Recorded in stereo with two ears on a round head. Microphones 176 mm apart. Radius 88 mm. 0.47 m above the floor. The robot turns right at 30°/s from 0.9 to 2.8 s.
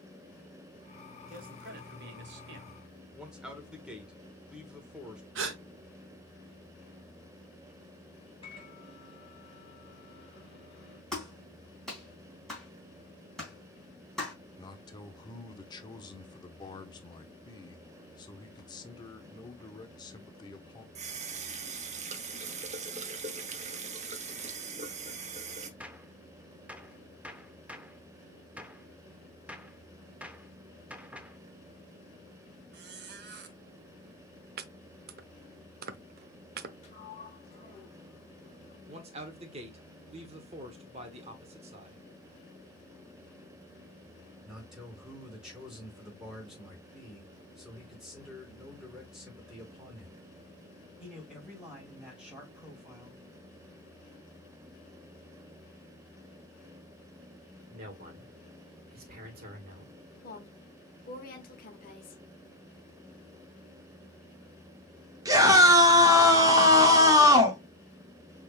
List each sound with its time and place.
1.3 s a man speaking: 130° right, 1.6 m; by 2.8 s 90° right, 1.6 m
3.1 s a man speaking: 5° right (ahead or behind), 1.1 m
5.3 s a gasp: 70° right (ahead or behind), 1.3 m
8.4 s a microwave: 25° left (ahead or behind), 3 m
11.1 s a clap: centre (ahead or behind), 3.5 m
14.6 s a man speaking: 20° left (ahead or behind), 0.9 m
20.9 s a running tap: 35° right (ahead or behind), 0.8 m
25.8 s a gunshot: 5° right (ahead or behind), 0.6 m
32.7 s a squeak: 60° right (ahead or behind), 1.0 m
34.6 s chopping: 50° right (ahead or behind), 0.6 m
36.8 s a sliding door: 35° left (ahead or behind), 1.6 m
38.9 s a man speaking: 35° right (ahead or behind), 1.2 m
44.5 s a man speaking: centre (ahead or behind), 4 m
51.0 s a man speaking: 5° right (ahead or behind), 3.5 m
57.7 s a man speaking: 50° right (ahead or behind), 2 m
60.2 s a woman speaking: 45° left (ahead or behind), 1.5 m
65.2 s a scream: 20° right (ahead or behind), 1.2 m